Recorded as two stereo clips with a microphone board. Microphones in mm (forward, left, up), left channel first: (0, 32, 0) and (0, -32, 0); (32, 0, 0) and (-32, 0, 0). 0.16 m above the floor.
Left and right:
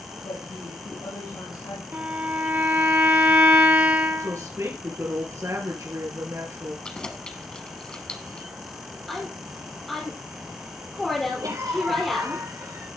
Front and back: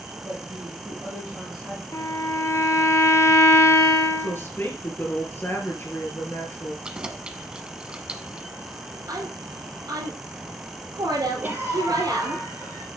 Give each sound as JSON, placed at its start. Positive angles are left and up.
{"t": 0.2, "sound": "a woman speaking", "azimuth_deg": 105, "distance_m": 6.0}
{"t": 1.9, "sound": "a violin", "azimuth_deg": -30, "distance_m": 3.0}
{"t": 4.2, "sound": "a woman speaking", "azimuth_deg": -50, "distance_m": 3.0}
{"t": 6.8, "sound": "keys jangling", "azimuth_deg": 140, "distance_m": 1.0}
{"t": 9.1, "sound": "a woman speaking", "azimuth_deg": 175, "distance_m": 3.0}
{"t": 11.4, "sound": "a cough", "azimuth_deg": -120, "distance_m": 6.0}